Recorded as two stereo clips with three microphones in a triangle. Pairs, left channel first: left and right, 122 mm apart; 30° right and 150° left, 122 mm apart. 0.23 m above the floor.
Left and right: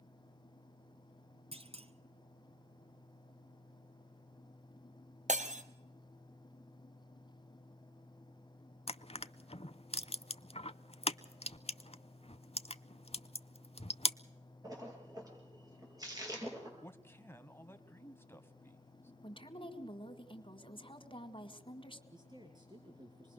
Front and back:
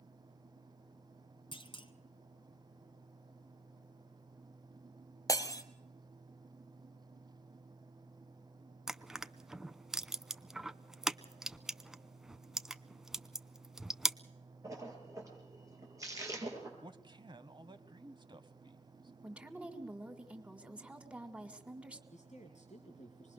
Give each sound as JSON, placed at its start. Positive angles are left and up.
{"t": 1.5, "sound": "a clunk", "azimuth_deg": -70, "distance_m": 1.1}
{"t": 5.3, "sound": "breaking glass", "azimuth_deg": -90, "distance_m": 1.5}
{"t": 8.9, "sound": "crushing", "azimuth_deg": 65, "distance_m": 0.6}
{"t": 14.6, "sound": "a splash", "azimuth_deg": -145, "distance_m": 6.0}
{"t": 16.8, "sound": "a man speaking", "azimuth_deg": 150, "distance_m": 1.3}
{"t": 19.2, "sound": "a woman speaking", "azimuth_deg": 75, "distance_m": 2.0}
{"t": 22.1, "sound": "a man speaking", "azimuth_deg": -45, "distance_m": 4.5}